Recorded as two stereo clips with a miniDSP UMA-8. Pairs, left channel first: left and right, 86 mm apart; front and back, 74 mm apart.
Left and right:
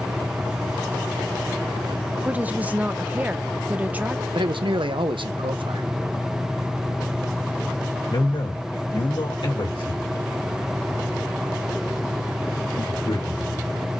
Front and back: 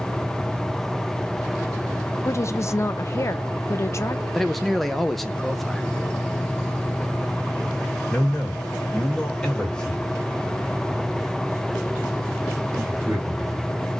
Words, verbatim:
But it was not here for the drug. But it was nearly always in profile. No, no. You know everything. Good.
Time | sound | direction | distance
2.2 | a woman speaking | 25° right | 0.6 m
4.3 | a man speaking | 85° right | 0.7 m
8.1 | a man speaking | 80° left | 2.0 m
12.8 | a man speaking | 110° left | 2 m